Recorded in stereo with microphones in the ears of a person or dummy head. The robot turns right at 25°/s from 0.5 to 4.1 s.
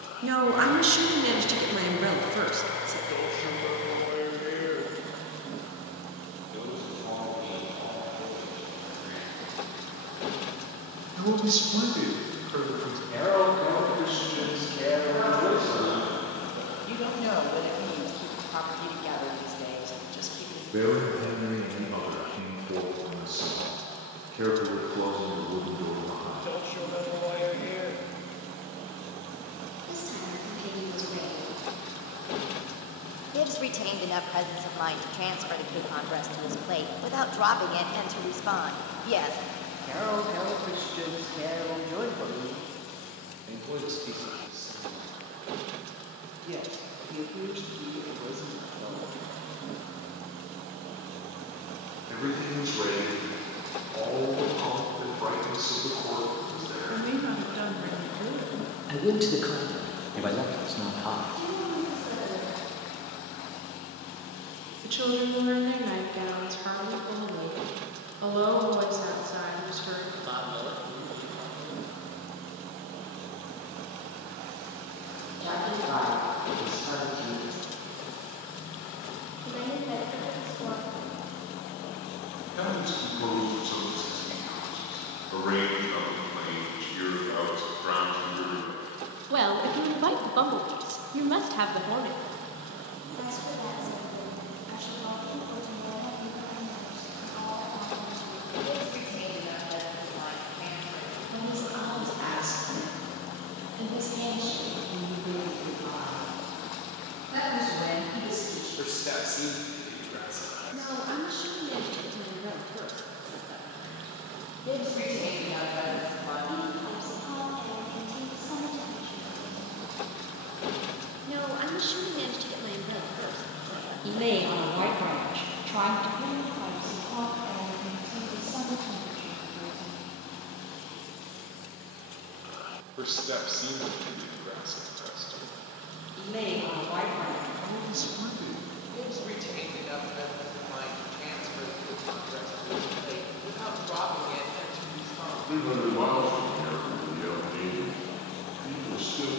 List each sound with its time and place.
0.2 s a woman speaking: 105° right, 0.6 m; by 3.0 s 45° right, 0.6 m
3.1 s a man speaking: 75° left (ahead or behind), 0.8 m; by 4.9 s 55° left (ahead or behind), 0.8 m
6.5 s a man speaking: 45° right (ahead or behind), 2.0 m
11.2 s a man speaking: 70° right (ahead or behind), 1.2 m
13.1 s a man speaking: 20° left (ahead or behind), 2.5 m
15.0 s a man speaking: 70° right (ahead or behind), 1.2 m
16.9 s a woman speaking: 60° left (ahead or behind), 0.9 m
20.7 s a man speaking: 55° right (ahead or behind), 0.7 m
26.4 s a man speaking: 10° left (ahead or behind), 0.7 m
29.9 s a woman speaking: 45° right (ahead or behind), 1.5 m
33.3 s a woman speaking: 80° left, 0.5 m
39.9 s a man speaking: 5° right (ahead or behind), 0.7 m
43.5 s a man speaking: 40° right (ahead or behind), 1.2 m
46.4 s a woman speaking: 30° right (ahead or behind), 0.8 m
52.1 s a man speaking: 15° right (ahead or behind), 1.5 m
56.9 s a woman speaking: 50° right (ahead or behind), 0.6 m
58.9 s a man speaking: 5° left (ahead or behind), 0.7 m
61.4 s a woman speaking: 75° right (ahead or behind), 2.5 m
64.8 s a woman speaking: 55° right (ahead or behind), 0.7 m
70.2 s a man speaking: 25° right (ahead or behind), 0.8 m
75.4 s a woman speaking: 35° right (ahead or behind), 2 m
79.4 s a woman speaking: 5° left (ahead or behind), 1.6 m
82.6 s a man speaking: 70° left (ahead or behind), 1.8 m
89.3 s a woman speaking: 65° right (ahead or behind), 0.5 m
93.2 s a woman speaking: 65° right (ahead or behind), 0.9 m
98.6 s a woman speaking: 45° left (ahead or behind), 1.0 m
101.3 s a woman speaking: 65° right (ahead or behind), 1.0 m
107.3 s a woman speaking: 85° right, 3 m
108.8 s a man speaking: 50° left (ahead or behind), 1.8 m
110.7 s a woman speaking: 25° right (ahead or behind), 0.6 m
114.7 s a woman speaking: 30° left (ahead or behind), 1.4 m
116.5 s a woman speaking: 10° left (ahead or behind), 1.9 m
121.3 s a woman speaking: 40° right (ahead or behind), 0.7 m
124.0 s a woman speaking: 35° right (ahead or behind), 0.7 m
126.2 s a woman speaking: 5° right (ahead or behind), 0.8 m
133.0 s a man speaking: 30° right (ahead or behind), 0.8 m
136.2 s a woman speaking: centre (ahead or behind), 2.5 m
137.6 s a man speaking: 80° right, 0.8 m
138.9 s a woman speaking: centre (ahead or behind), 1.3 m
145.5 s a man speaking: centre (ahead or behind), 1.9 m